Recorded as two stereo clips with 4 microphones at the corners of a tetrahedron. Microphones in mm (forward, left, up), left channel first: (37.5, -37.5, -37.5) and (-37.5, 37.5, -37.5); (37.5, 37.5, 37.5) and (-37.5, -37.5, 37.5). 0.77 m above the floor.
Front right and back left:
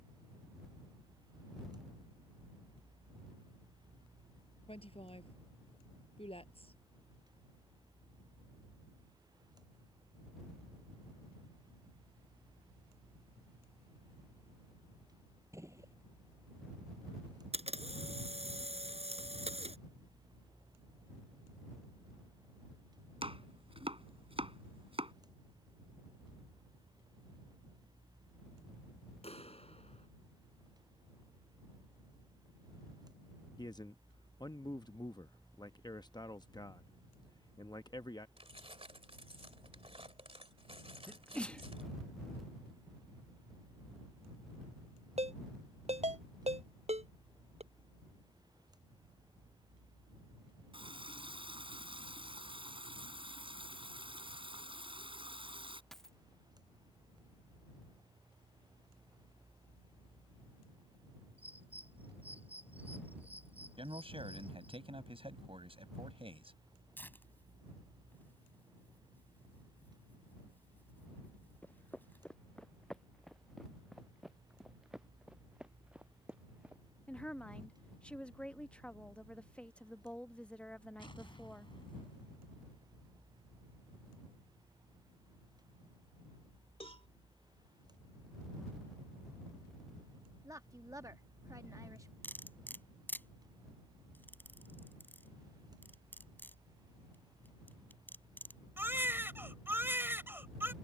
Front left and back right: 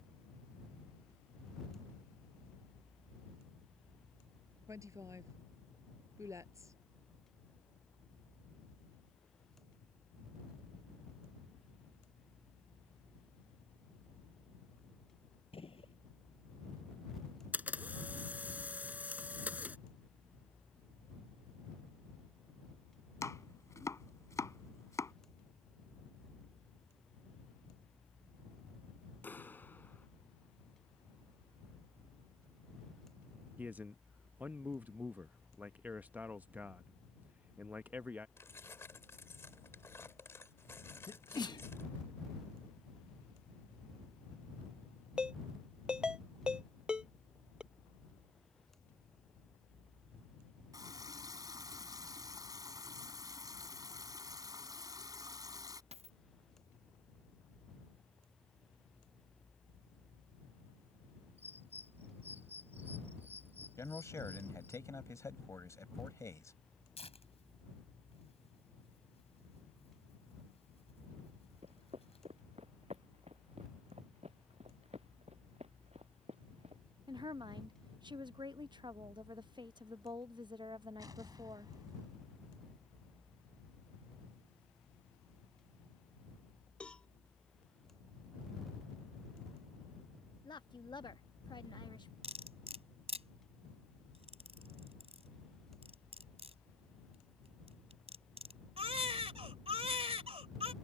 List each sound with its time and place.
4.7 s a woman speaking: 75° right
15.5 s a gunshot: 75° left
17.5 s a camera shutter: 150° left
23.2 s chopping: 105° left
29.2 s a clap: 25° right
33.6 s a man speaking: 65° right
38.4 s keys jangling: 110° left
41.1 s a sneeze: 30° left
45.2 s a ringtone: 145° left
50.7 s a running tap: 170° left
55.9 s a dropped coin: 130° right
61.4 s a bird: 150° right
63.8 s a man speaking: 105° left
67.0 s tearing paper: 25° left
71.6 s footsteps: 120° right; by 76.8 s 150° right
77.1 s a woman speaking: 120° right
81.0 s an explosion: 80° right
86.8 s a cowbell: 35° right
90.4 s a woman speaking: 80° left
92.2 s cutlery clinking: 115° right
98.8 s a baby crying: 155° right